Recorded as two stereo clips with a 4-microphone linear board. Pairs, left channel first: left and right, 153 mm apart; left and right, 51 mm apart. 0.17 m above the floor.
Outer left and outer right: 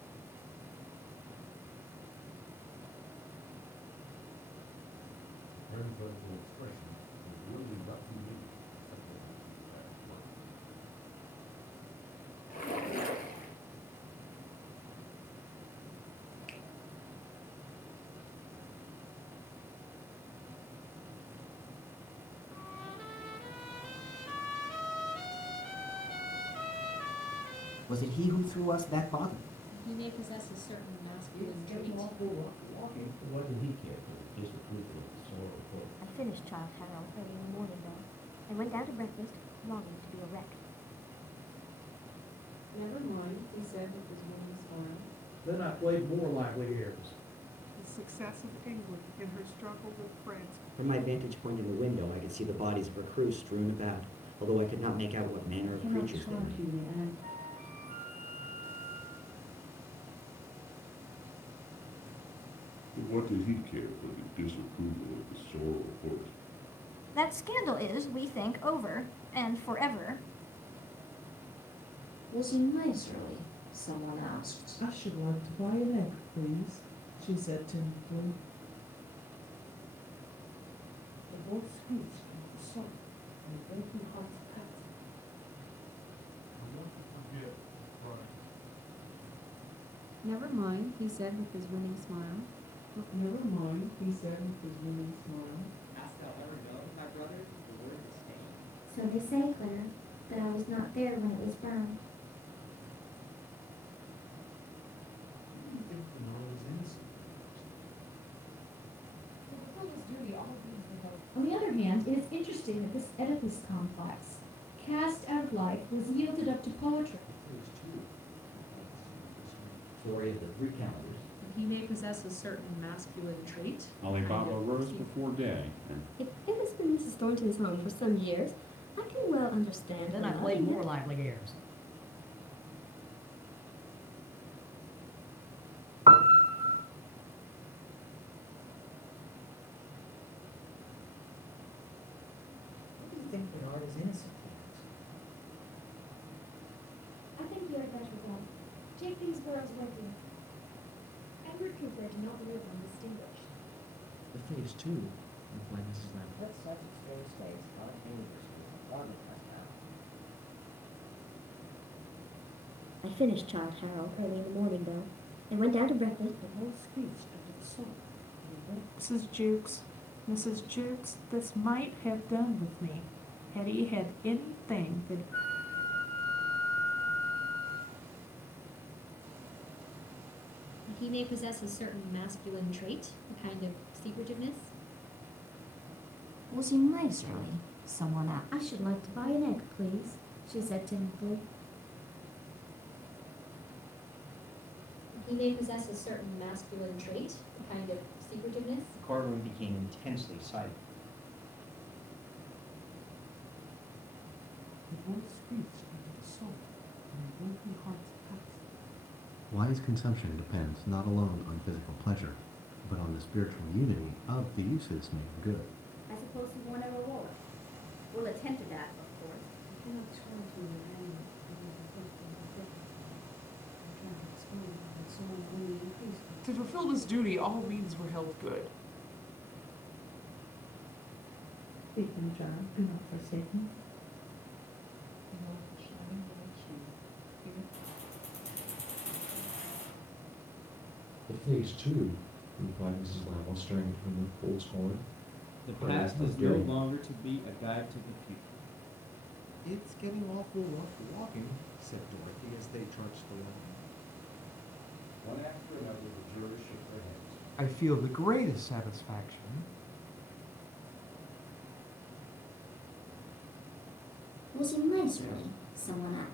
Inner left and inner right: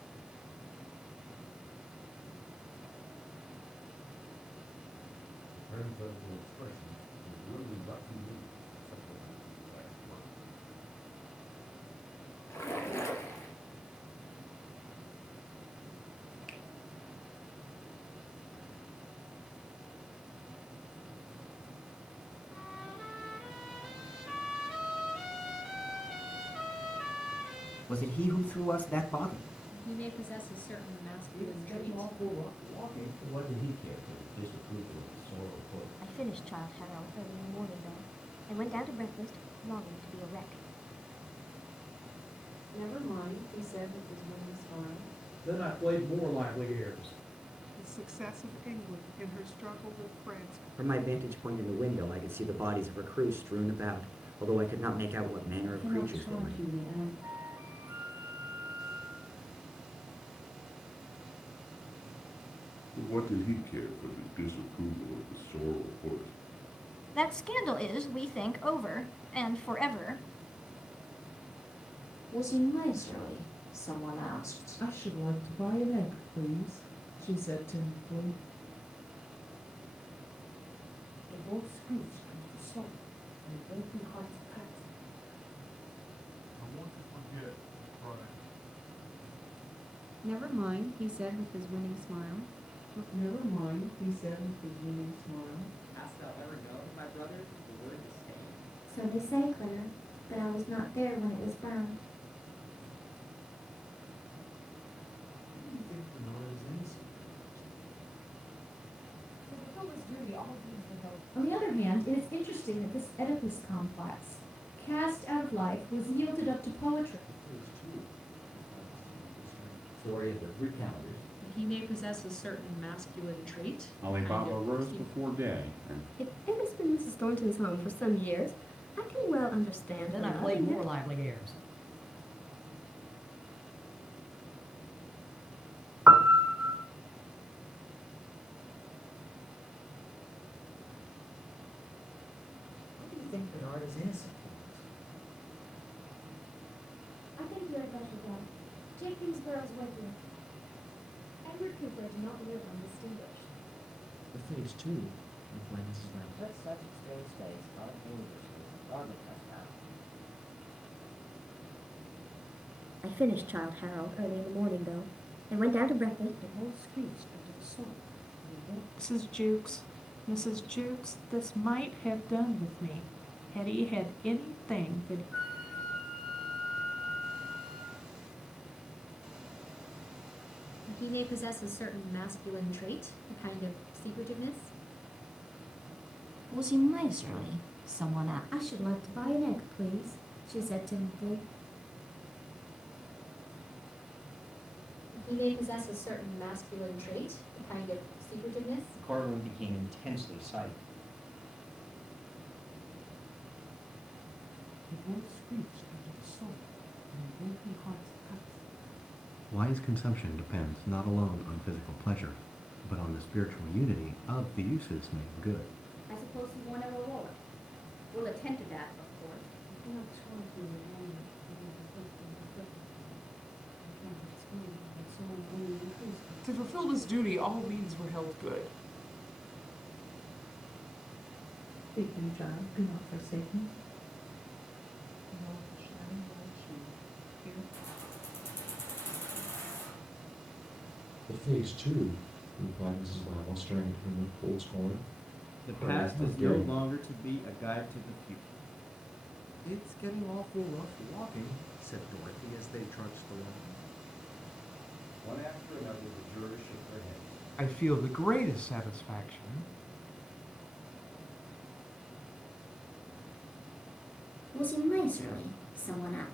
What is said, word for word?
Parenthetical expression is really lucky me. Was it he who threw us that bottle? He may possess a certain masculine trait. What did he care to disapprove of the soil foot? I finished Childe Harold early in the morning, though. I went down to breakfast, longing to be a wreck. Never mind, he said with his winning smile. Then I played more lively airs. The success of England in her struggle with France. From my vantage point in the window, I could see the bodies of her crew strewn about, although I could not make out what manner of creatures they were. What did he care for the disapproval of the sorrel foot? That scandal is, we think, over and forever. Was he miserly? Someone asked. I should like to buy an egg, please, she said timidly. The both screws from the sun and breaking hearts cut. I want to forget Brian. Never mind, he said with his winning smile. Never mind, he said with his winning smile. Hast thou ever known, my brother, the word is spoken? So to say, Claire, that I was not there when it was found. Do you think Bernard is innocent? Well, what was really all these about? On the other hand, it is interesting that this Oedipus complex, cast out of life, was yielded up to poetry. It was true. Story of the three calendars. He may possess a certain masculine trait. Alibaba rose before day. If it has been Missus Thornton's home for some years, I can well understand. Then I played more lively airs. What do you think Bernard is innocent? I think we are better off. Take these girls with you. Proof they do not live undistinguished. The face, too, replied Missus Lamb. Let such strange states not English garment like that. I finished Childe Harold early in the morning, though. I went down to breakfast. The whole streets under the sun. Missus Jukes, Missus Jukes, this might have done with me had he had anything that. He may possess a certain masculine trait, a kind of secretiveness. Was he miserly? Someone asked. I should like to buy an egg, please, she said timidly. He may possess a certain masculine trait, a kind of secretiveness. The courtroom became intensely silent. The both screeched under the sun, and broken hearts cut. Wise consumption depends not alone on physical pleasure, but on the spiritual unity of the uses made good. I suppose he wore never wore it. We'll attend to that, of course. To fulfill this duty, all means were held good. Speak them, John. Do not forsake me. The face, too, replied Missus Lamb, staring at him with cold scorn. The past is no longer to be a guide to the future. It's getting awful rough walking, said Dorothy as they trudged along. One after another, the jurors shook their heads. I feel the greatest satisfaction. Was he miserly? Someone asked.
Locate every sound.
5.5 s a man speaking: 75° left (ahead or behind), 7 m
12.5 s a splash: 60° left (ahead or behind), 4 m
16.5 s a finger snap: 5° left (ahead or behind), 3 m
22.5 s a trumpet: centre (ahead or behind), 6 m
27.9 s a man speaking: 30° left (ahead or behind), 1.7 m
29.7 s a woman speaking: 30° left (ahead or behind), 2.5 m
31.3 s a man speaking: 60° left (ahead or behind), 3.5 m
33.2 s a man speaking: 55° left (ahead or behind), 6 m
36.0 s a woman speaking: 15° left (ahead or behind), 1.0 m
42.7 s a woman speaking: 65° left (ahead or behind), 7 m
45.5 s a man speaking: 20° left (ahead or behind), 3 m
47.8 s a woman speaking: 15° right (ahead or behind), 1.1 m
50.8 s a man speaking: 50° right (ahead or behind), 1.9 m
55.7 s a woman speaking: 5° right (ahead or behind), 4 m
57.2 s a flute: 60° right (ahead or behind), 1.8 m
63.0 s a man speaking: 55° left (ahead or behind), 3 m
67.2 s a woman speaking: 15° left (ahead or behind), 1.0 m
72.3 s a woman speaking: 75° left (ahead or behind), 6 m
74.8 s a woman speaking: 50° left (ahead or behind), 2.5 m
81.3 s a woman speaking: 50° left (ahead or behind), 8.5 m
86.6 s a man speaking: 60° left (ahead or behind), 7 m
90.2 s a woman speaking: 25° right (ahead or behind), 1.8 m
93.1 s a woman speaking: 40° left (ahead or behind), 3 m
95.9 s a man speaking: 60° left (ahead or behind), 3 m
98.9 s a woman speaking: 60° left (ahead or behind), 3.5 m
105.5 s a man speaking: 70° left (ahead or behind), 4.5 m
109.5 s a woman speaking: 60° left (ahead or behind), 7.5 m
111.3 s a woman speaking: 40° left (ahead or behind), 3 m
117.3 s a man speaking: 45° left (ahead or behind), 8.5 m
120.0 s a man speaking: 60° left (ahead or behind), 4.5 m
121.4 s a woman speaking: 15° left (ahead or behind), 2.5 m
124.0 s a man speaking: 35° right (ahead or behind), 2 m
126.2 s a woman speaking: 35° left (ahead or behind), 1.8 m
130.1 s a man speaking: 5° left (ahead or behind), 1.2 m
136.1 s a piano: 45° right (ahead or behind), 0.8 m
143.0 s a man speaking: 50° left (ahead or behind), 8.5 m
147.4 s a woman speaking: 45° left (ahead or behind), 5 m
151.4 s a woman speaking: 60° left (ahead or behind), 3 m
154.3 s a man speaking: 5° right (ahead or behind), 2 m
156.4 s a man speaking: 55° left (ahead or behind), 6.5 m
163.0 s a woman speaking: 40° right (ahead or behind), 1.8 m
166.4 s a woman speaking: 15° right (ahead or behind), 3 m
169.0 s a woman speaking: 15° left (ahead or behind), 1.5 m
175.3 s a flute: 10° left (ahead or behind), 3 m
180.9 s a woman speaking: 55° left (ahead or behind), 2.5 m
186.5 s a woman speaking: 20° right (ahead or behind), 1.2 m
188.5 s a woman speaking: 5° right (ahead or behind), 1.7 m
195.1 s a woman speaking: 50° left (ahead or behind), 8 m
198.9 s a man speaking: 5° right (ahead or behind), 4.5 m
204.9 s a woman speaking: 20° right (ahead or behind), 1.7 m
209.5 s a man speaking: 30° left (ahead or behind), 1.3 m
216.1 s a woman speaking: 15° left (ahead or behind), 3 m
219.7 s a woman speaking: 65° left (ahead or behind), 4 m
226.4 s a woman speaking: centre (ahead or behind), 1.6 m
231.9 s a man speaking: 50° left (ahead or behind), 8 m
235.3 s a woman speaking: 35° right (ahead or behind), 3.5 m
237.7 s keys jangling: 50° left (ahead or behind), 4 m
241.3 s a man speaking: 10° right (ahead or behind), 4.5 m
245.7 s a man speaking: 40° left (ahead or behind), 1.2 m
249.6 s a man speaking: 50° left (ahead or behind), 1.7 m
255.2 s a man speaking: 40° left (ahead or behind), 7.5 m
257.6 s a man speaking: 20° left (ahead or behind), 1.2 m
264.5 s a woman speaking: 30° left (ahead or behind), 3.5 m